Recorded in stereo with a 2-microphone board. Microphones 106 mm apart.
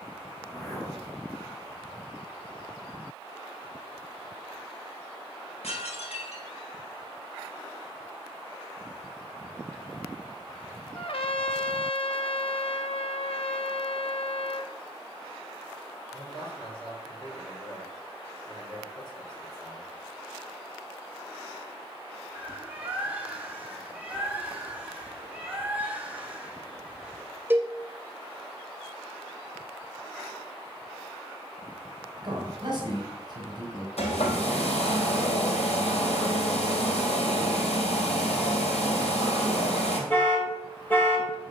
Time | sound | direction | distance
0.4 | a whoosh | 5° left (ahead or behind) | 4.5 m
5.6 | dishes clattering | 75° left (ahead or behind) | 2 m
10.9 | a trumpet | 60° left (ahead or behind) | 0.8 m
16.1 | a man speaking | 45° left (ahead or behind) | 6.5 m
22.4 | a bird | 15° right (ahead or behind) | 2.0 m
27.5 | a cowbell | 20° right (ahead or behind) | 1.7 m
32.2 | a man speaking | 45° right (ahead or behind) | 2.5 m
34.0 | a hair dryer | 75° left (ahead or behind) | 2.5 m
40.1 | an alarm | 15° left (ahead or behind) | 3 m